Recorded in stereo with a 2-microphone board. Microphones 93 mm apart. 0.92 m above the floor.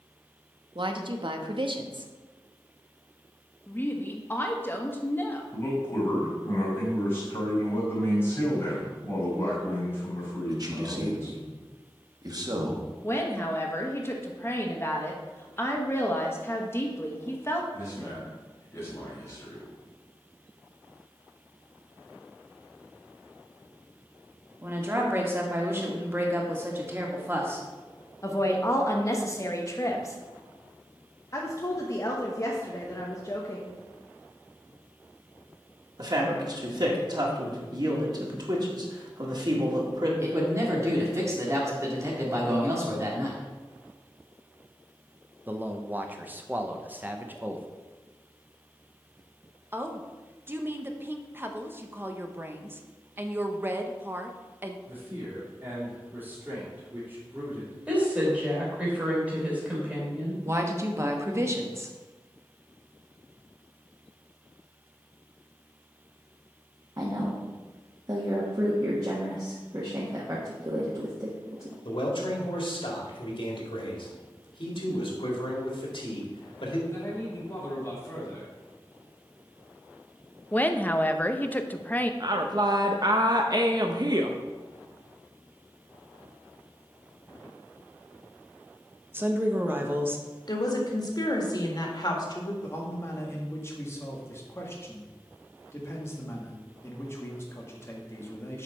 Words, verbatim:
Why did you buy provisions? Really, I don't know. The boat quivered, and our anchors started to let the mainsail down, while the black wind from the fridge mountains. If so... When, however, he took to praying about it, I realized how deeply he felt. This man is my history. When a drought breaks up, I wish it wouldn't break up with such a terrible fuss. Avoid all unnecessary trips. I was told at the elders yesterday that I was joking. The fabric is too thick and tough to yield it to the twitches of the feeble little print. It would never do to fix the doubts of the detective by going elsewhere that night. The lone watcher swallowed a savage oath. Oh, do you mean the pink pebbles you call your brains? And your red part, and... The fear and restraint which brooded. This, said Jack, referring to his companion. Why did you buy provisions? I know. Though you're a brute, you're generous. Grushenka articulated with difficulty. The well-trained horse stopped and began to graze. He too was quivering with fatigue, but he... Then I needn't bother about further. When, however, he took to praying, I replied, I am here. Sundry varietals. There was a conspiracy in that house to look on the manner in which we solve this question. Depends the manner in which we must cogitate these relations.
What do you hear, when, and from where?
0.8 s a woman speaking: 65° right (ahead or behind), 1.0 m
3.7 s a woman speaking: 25° left (ahead or behind), 1.2 m
5.5 s a man speaking: 25° left (ahead or behind), 4.5 m
10.5 s a man speaking: 45° right (ahead or behind), 1.5 m
13.0 s a woman speaking: 30° left (ahead or behind), 1.2 m
17.7 s a man speaking: 25° left (ahead or behind), 4 m
24.6 s a woman speaking: 25° right (ahead or behind), 1.7 m
28.2 s a woman speaking: 35° left (ahead or behind), 1.2 m
31.3 s a woman speaking: 35° left (ahead or behind), 1.0 m
36.0 s a man speaking: 50° right (ahead or behind), 1.9 m
40.2 s a man speaking: 35° right (ahead or behind), 2.0 m
45.5 s a man speaking: 20° right (ahead or behind), 0.8 m
49.7 s a woman speaking: 25° right (ahead or behind), 0.8 m
54.9 s a man speaking: 25° right (ahead or behind), 3 m
57.9 s a woman speaking: 15° right (ahead or behind), 3 m
60.5 s a woman speaking: 30° right (ahead or behind), 1.2 m
67.0 s a woman speaking: 40° right (ahead or behind), 1.4 m
71.8 s a man speaking: 70° left (ahead or behind), 2 m
76.9 s a man speaking: 30° left (ahead or behind), 3 m
80.5 s a woman speaking: 20° left (ahead or behind), 0.5 m
82.2 s a woman speaking: 45° right (ahead or behind), 0.7 m
89.1 s a woman speaking: 25° right (ahead or behind), 1.0 m
90.5 s a woman speaking: 45° left (ahead or behind), 1.6 m
92.6 s a man speaking: 30° left (ahead or behind), 1.7 m